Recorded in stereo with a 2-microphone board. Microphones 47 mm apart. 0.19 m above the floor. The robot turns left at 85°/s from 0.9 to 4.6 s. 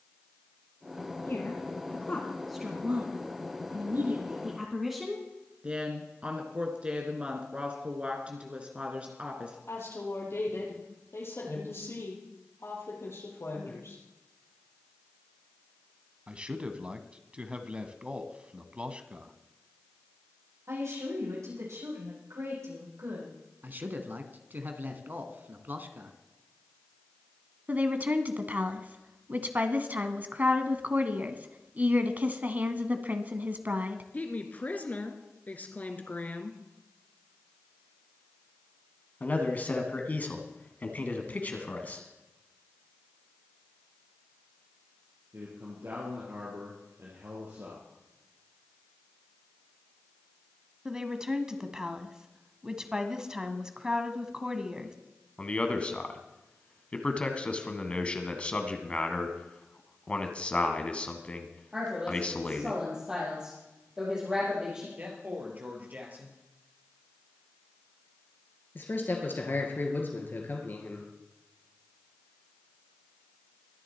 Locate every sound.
1.3 s a woman speaking: 45° left (ahead or behind), 1.9 m; by 5.2 s 5° right (ahead or behind), 1.9 m
5.6 s a woman speaking: 25° right (ahead or behind), 2 m
9.7 s a woman speaking: 65° left (ahead or behind), 5.5 m
16.3 s a man speaking: 25° right (ahead or behind), 1.1 m
20.7 s a woman speaking: 80° right, 8.5 m
23.6 s a man speaking: 40° right (ahead or behind), 1.5 m
27.7 s a woman speaking: 35° right (ahead or behind), 1.2 m
34.1 s a woman speaking: 35° left (ahead or behind), 2 m
39.2 s a man speaking: 35° left (ahead or behind), 1.9 m
45.3 s a man speaking: 60° right (ahead or behind), 4 m
50.9 s a woman speaking: 15° right (ahead or behind), 1.3 m
55.4 s a man speaking: 25° left (ahead or behind), 1.7 m
61.7 s a woman speaking: 15° right (ahead or behind), 5.5 m
65.0 s a man speaking: 35° right (ahead or behind), 4.5 m
68.8 s a man speaking: 45° left (ahead or behind), 3 m